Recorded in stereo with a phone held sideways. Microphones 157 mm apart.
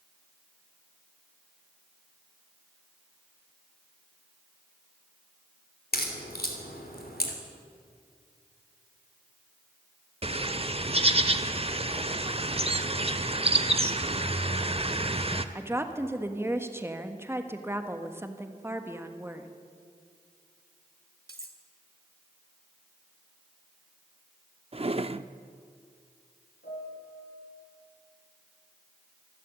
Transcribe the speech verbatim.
I dropped into the nearest chair and tried to grapple with something far beyond words.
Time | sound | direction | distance
5.9 | a crack | 75° left (ahead or behind) | 3 m
10.2 | a bird | 40° right (ahead or behind) | 0.9 m
15.6 | a woman speaking | 15° right (ahead or behind) | 1.5 m
21.3 | cutlery clinking | 85° right | 1.9 m
24.7 | a drawer | 40° right (ahead or behind) | 0.6 m
26.6 | a piano | 85° left | 9.5 m